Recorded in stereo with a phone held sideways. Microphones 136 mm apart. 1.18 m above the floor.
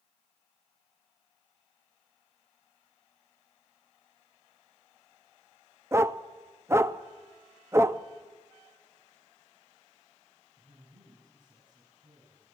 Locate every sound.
5.9 s a dog barking: 20° right (ahead or behind), 0.5 m
10.6 s a man speaking: 90° right, 7.5 m